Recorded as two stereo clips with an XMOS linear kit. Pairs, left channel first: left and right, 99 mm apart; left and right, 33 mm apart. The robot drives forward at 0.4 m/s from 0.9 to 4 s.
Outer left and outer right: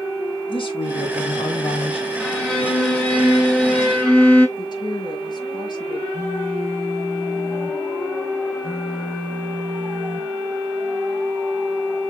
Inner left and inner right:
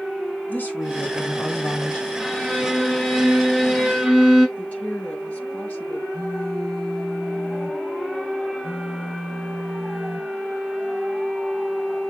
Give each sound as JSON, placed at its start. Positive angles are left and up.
{"t": 0.5, "sound": "a woman speaking", "side_deg": 65, "distance_m": 2.0}
{"t": 2.2, "sound": "a violin", "side_deg": 10, "distance_m": 2.5}
{"t": 4.6, "sound": "a woman speaking", "side_deg": 45, "distance_m": 6.0}
{"t": 6.1, "sound": "a phone buzzing", "side_deg": 25, "distance_m": 4.5}